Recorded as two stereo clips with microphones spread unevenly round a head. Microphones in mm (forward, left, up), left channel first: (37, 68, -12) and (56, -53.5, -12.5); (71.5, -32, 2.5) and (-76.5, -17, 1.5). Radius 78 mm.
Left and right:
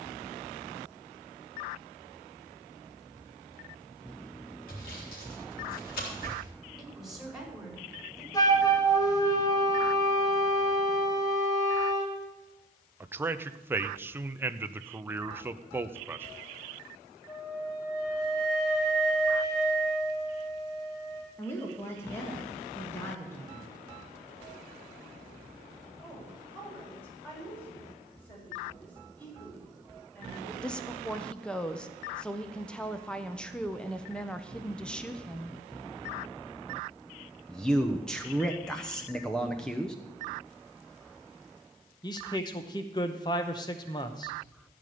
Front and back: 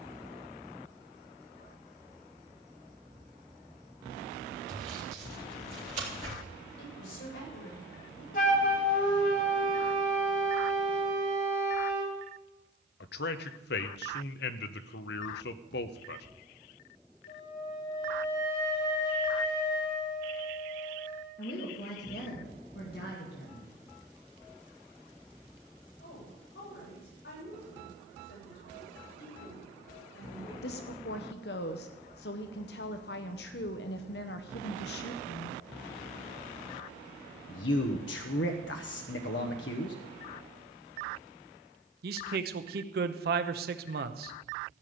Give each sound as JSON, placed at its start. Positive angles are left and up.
{"t": 4.7, "sound": "sawing", "azimuth_deg": 125, "distance_m": 3.5}
{"t": 6.8, "sound": "a woman speaking", "azimuth_deg": 5, "distance_m": 5.0}
{"t": 8.3, "sound": "a flute", "azimuth_deg": 40, "distance_m": 2.5}
{"t": 13.0, "sound": "a man speaking", "azimuth_deg": -10, "distance_m": 0.8}
{"t": 17.3, "sound": "a flute", "azimuth_deg": 5, "distance_m": 5.0}
{"t": 21.4, "sound": "a woman speaking", "azimuth_deg": 30, "distance_m": 1.9}
{"t": 26.0, "sound": "a woman speaking", "azimuth_deg": 20, "distance_m": 7.5}
{"t": 30.6, "sound": "a woman speaking", "azimuth_deg": 15, "distance_m": 0.8}
{"t": 37.5, "sound": "a man speaking", "azimuth_deg": 15, "distance_m": 0.9}
{"t": 42.0, "sound": "a man speaking", "azimuth_deg": 160, "distance_m": 0.9}